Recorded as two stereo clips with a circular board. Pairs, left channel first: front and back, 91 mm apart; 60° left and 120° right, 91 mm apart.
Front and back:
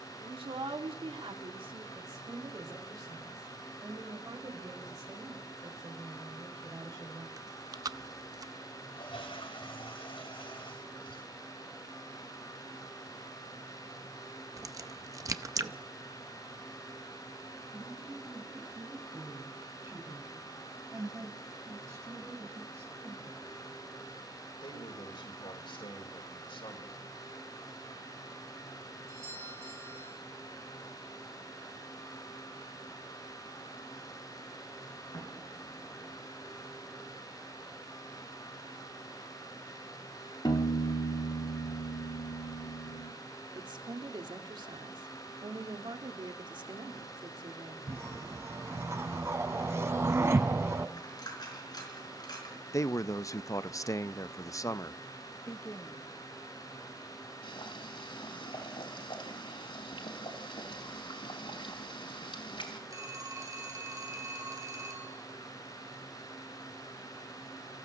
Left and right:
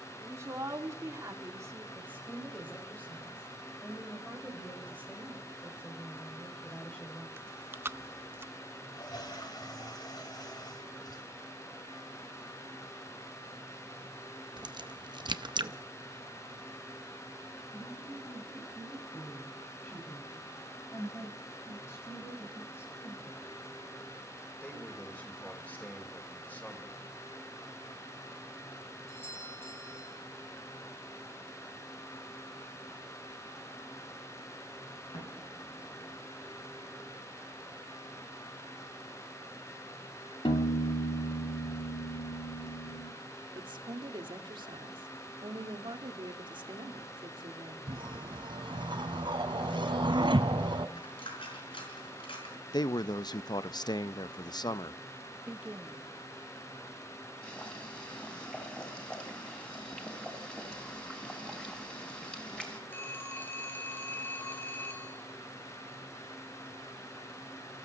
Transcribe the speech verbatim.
We shall always be happy to see extended as ultrasound, and we will hardly be able to say no, said President Lambert without a shade of accent. Splendid as exercise, only we'll hardly be able to stand it, said Suzanne. They were those who thought of staying there for the summer. Beginning.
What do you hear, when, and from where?
0.2 s a woman speaking: straight behind, 2.5 m
1.9 s a woman speaking: 135° left, 4 m
7.4 s chewing: 175° right, 0.5 m
8.9 s a toilet flushing: 15° left, 3 m
14.6 s a crack: 135° right, 0.8 m
17.7 s a woman speaking: 120° left, 6 m
24.6 s a man speaking: 15° right, 4 m
29.1 s a doorbell: 120° left, 7.5 m
35.1 s an explosion: 50° left, 8 m
40.5 s a piano: 40° left, 1.3 m
43.5 s a woman speaking: 145° right, 2 m
47.9 s a whoosh: 125° right, 1.4 m
51.0 s a dropped coin: 40° left, 5 m
52.7 s a man speaking: 40° left, 0.5 m
55.5 s a woman speaking: 55° right, 1.2 m
57.4 s boiling: 20° right, 3.5 m
62.9 s a phone ringing: 125° left, 2.5 m